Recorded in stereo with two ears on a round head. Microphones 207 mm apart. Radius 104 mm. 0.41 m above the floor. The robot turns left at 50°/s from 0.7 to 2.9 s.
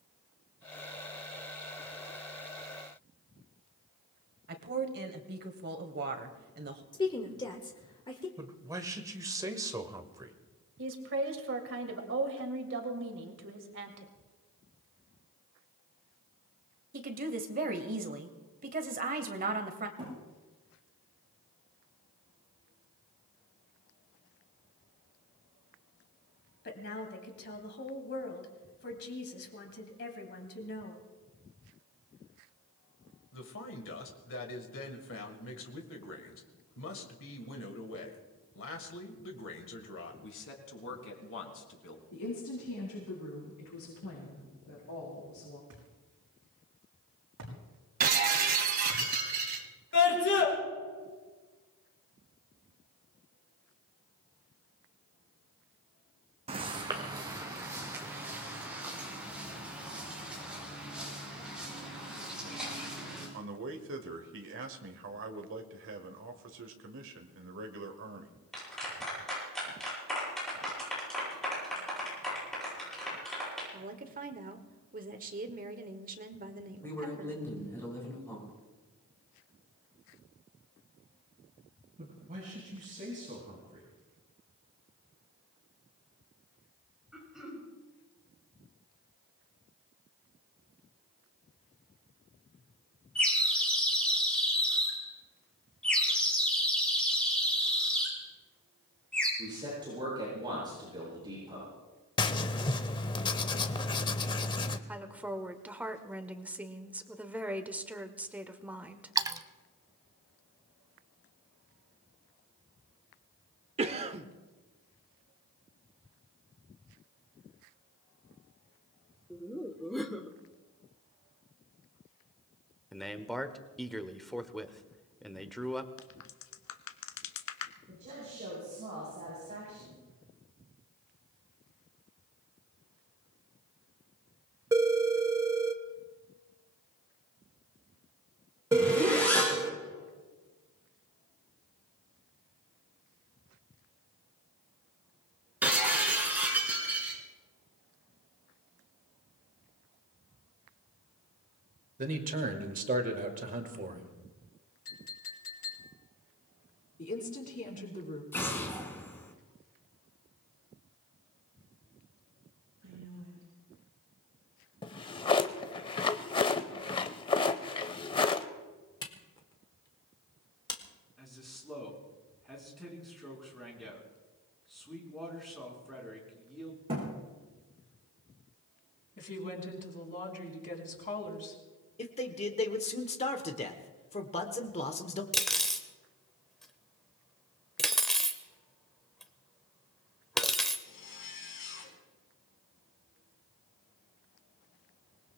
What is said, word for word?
I poured in a beaker full of water, and the whole... Speaking of debts, I think... But why should you say so, Humphrey? He is praised for a kind of O. Henry double meaning to his antic. He could do this very easily, because his eyes were not on the front. But now they could tell the whole world, for Jesus wanted everyone to know. The fine dust that is then found mixed with the grains must be winnowed away. Lastly, the grains are dry. We set to work at once to build. The instant he entered the room, it was plain that all was lost. On the way thither, he asked me how I would like to have an officer's commission in the regular army. All I could find out was that she had married an Englishman by the name of We were Pepper. At Linden at eleven o'clock. But why should you say so, Humphrey? We set to work at once to build the depot. I look forward to heart-rending scenes with a very disturbed state of mind. And they embarked eagerly forthwith, and they drew up. The judge showed small satisfaction. Then he turned and started out to hunt for him. The instant he entered the room... I know it. As the slow, hesitating strokes rang out, Sweetwater saw Frederick yield... If he went into the laundry to get his collars... If they did, they would soon starve to death, for buds and blossoms don't...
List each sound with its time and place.
4.5 s a woman speaking: 45° right (ahead or behind), 1.9 m
6.9 s a woman speaking: 20° left (ahead or behind), 1.2 m
8.4 s a man speaking: 15° right (ahead or behind), 1.2 m
10.8 s a woman speaking: 55° right (ahead or behind), 2 m
16.9 s a woman speaking: 35° right (ahead or behind), 1.5 m
20.0 s a thud: 20° right (ahead or behind), 8.5 m
26.6 s a woman speaking: 45° left (ahead or behind), 2 m
33.3 s a man speaking: 60° left (ahead or behind), 2 m
40.2 s a man speaking: 60° left (ahead or behind), 3.5 m
42.1 s a woman speaking: 70° left (ahead or behind), 6 m
45.7 s a thud: 75° right (ahead or behind), 6.5 m
48.0 s breaking glass: 40° right (ahead or behind), 1.7 m
49.9 s a scream: 50° left (ahead or behind), 5.5 m
56.5 s footsteps: 25° right (ahead or behind), 1.5 m; by 63.2 s 5° right (ahead or behind), 10.5 m
63.3 s a man speaking: 55° right (ahead or behind), 1.4 m
68.5 s a clap: centre (ahead or behind), 9.5 m
73.7 s a woman speaking: 35° right (ahead or behind), 1.3 m
76.8 s a man speaking: 10° left (ahead or behind), 8 m
82.0 s a man speaking: 35° right (ahead or behind), 3.5 m
87.1 s throat clearing: centre (ahead or behind), 5.5 m
93.2 s a bird: 5° left (ahead or behind), 4.5 m
99.4 s a man speaking: 20° right (ahead or behind), 7 m
102.2 s writing: 20° left (ahead or behind), 0.6 m
104.9 s a woman speaking: 5° right (ahead or behind), 1.0 m
109.2 s a splash: 15° right (ahead or behind), 0.8 m
113.8 s a cough: 25° right (ahead or behind), 0.9 m
119.3 s laughter: centre (ahead or behind), 1.0 m
122.9 s a man speaking: centre (ahead or behind), 1.0 m
126.0 s a crack: 80° left, 1.0 m
127.9 s a woman speaking: 30° right (ahead or behind), 9 m
134.7 s a phone ringing: 15° right (ahead or behind), 0.7 m
138.7 s a zipper: 5° left (ahead or behind), 4.5 m
145.6 s breaking glass: 5° right (ahead or behind), 3 m
152.0 s a man speaking: 35° right (ahead or behind), 1.9 m
154.8 s a clink: 60° left (ahead or behind), 5.5 m
157.0 s a woman speaking: 35° left (ahead or behind), 4.5 m
158.3 s an explosion: 10° left (ahead or behind), 1.4 m
162.8 s a woman speaking: 70° right (ahead or behind), 5.5 m
164.8 s a drawer: 20° left (ahead or behind), 0.5 m
169.0 s a camera shutter: 20° left (ahead or behind), 1.4 m
171.2 s a man speaking: centre (ahead or behind), 5 m
176.9 s a thud: 25° right (ahead or behind), 6 m
179.2 s a woman speaking: 35° left (ahead or behind), 4.5 m
182.0 s a man speaking: 25° left (ahead or behind), 1.4 m
185.3 s cutlery clinking: centre (ahead or behind), 0.8 m
190.8 s a zipper: 55° left (ahead or behind), 4.5 m